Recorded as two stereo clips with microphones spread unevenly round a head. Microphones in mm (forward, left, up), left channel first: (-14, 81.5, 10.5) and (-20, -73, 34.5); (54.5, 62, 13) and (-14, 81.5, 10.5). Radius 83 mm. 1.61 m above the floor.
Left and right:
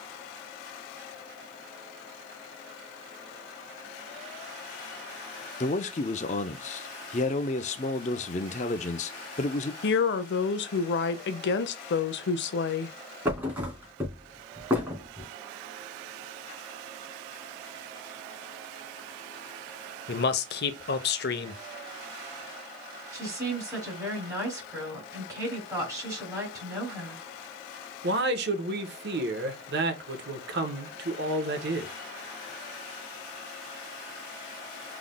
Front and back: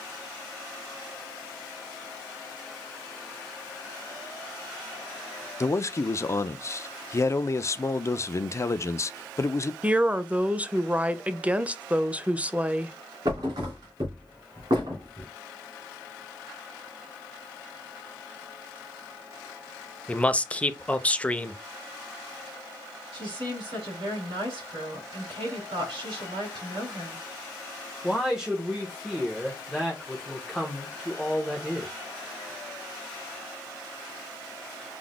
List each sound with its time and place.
5.6 s a man speaking: 35° left, 0.6 m
9.8 s a woman speaking: 90° left, 0.8 m
13.2 s a thud: 160° right, 2.5 m
20.1 s a man speaking: 60° left, 0.8 m
23.1 s a woman speaking: 165° right, 3.5 m
28.0 s a man speaking: 110° right, 1.1 m